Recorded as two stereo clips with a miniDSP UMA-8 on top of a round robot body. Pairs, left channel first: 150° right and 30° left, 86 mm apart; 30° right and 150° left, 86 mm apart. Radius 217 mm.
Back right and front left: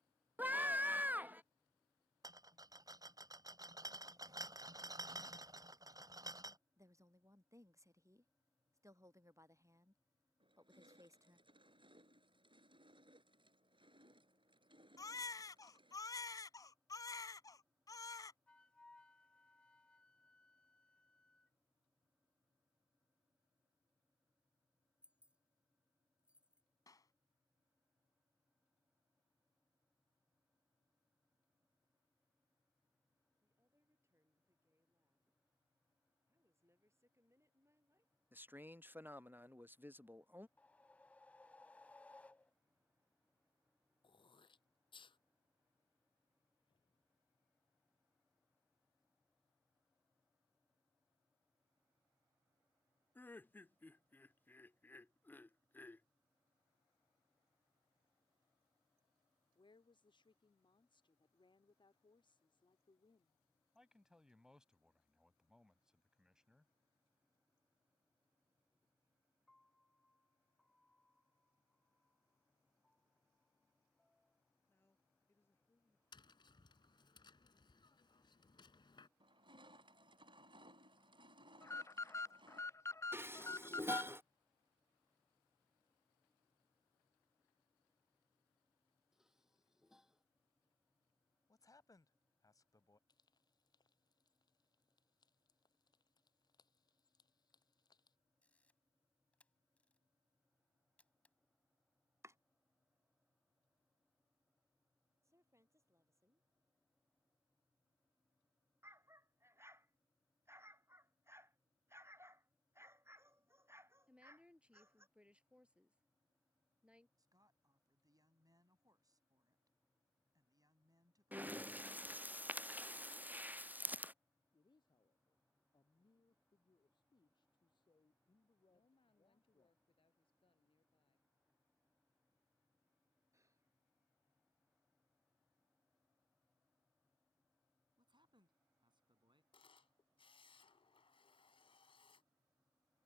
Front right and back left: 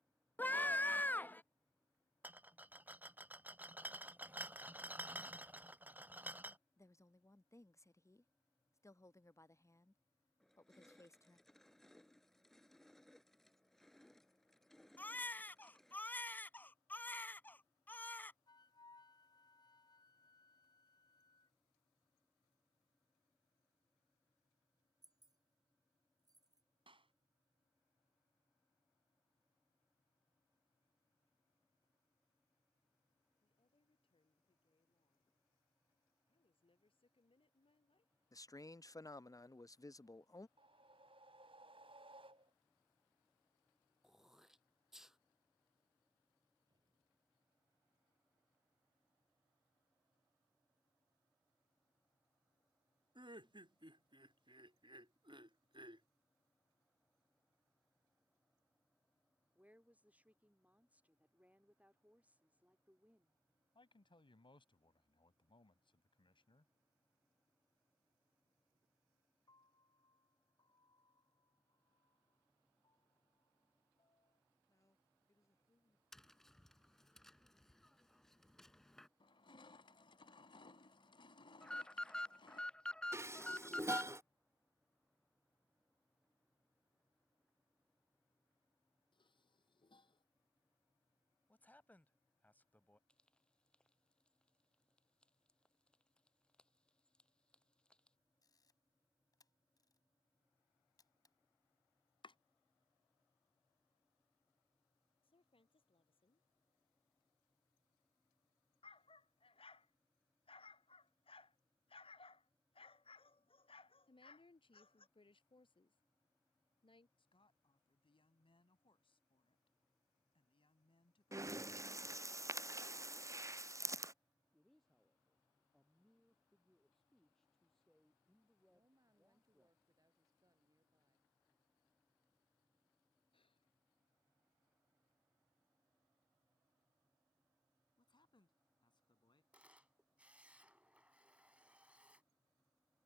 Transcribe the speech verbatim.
There was only one thing, said he, still holding her by the hand, but with his face turned. Never sick a minute in my life. The strange phenomenon was visible only. Where was the shrieking monster that ran without horses like the wind? I can tell you most of what I know at the moment, said the commissioner. Now, it is a thing. What's happened? Asked the boy. Francis Levison. Commander-in-Chief of British Forces. Knight Scott offered the young man a horse for it, and the young man took it. It is, however, a mere figure of speech to say indirect. No man went to work without his gun nearby. What's happened? Asked the boy.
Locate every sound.
0.4 s a scream: 5° right
2.2 s a rattle: 80° left
6.8 s a woman speaking: straight ahead
10.4 s crushing: 55° left
15.0 s a baby crying: 100° right
18.5 s a flute: 70° right
25.0 s keys jangling: 105° left
26.9 s a clap: 160° left
33.4 s a woman speaking: 30° right
38.3 s a man speaking: 25° right
40.6 s a whoosh: 135° left
44.0 s throat clearing: 125° right
46.5 s a whoosh: 175° right
53.1 s laughter: 145° left
59.5 s a woman speaking: 140° right
63.8 s a man speaking: 55° right
69.5 s a piano: 65° right
74.7 s a woman speaking: 85° right
76.1 s tapping: 115° right
79.2 s crushing: straight ahead
81.6 s an alarm: 105° right
83.1 s dishes clattering: 90° left
89.1 s dishes clattering: 55° right
91.5 s a man speaking: 100° right
93.1 s frying: 110° right
98.4 s a camera shutter: 75° right
102.2 s chopping: 25° right
105.2 s a woman speaking: 30° right
108.8 s a dog barking: 30° right
114.1 s a woman speaking: 50° right
117.2 s a woman speaking: 15° right
121.3 s breathing: 100° left
124.5 s a man speaking: 115° right
128.7 s a woman speaking: 165° right
133.3 s whispering: 25° right
138.0 s a man speaking: straight ahead
139.5 s a camera shutter: 135° right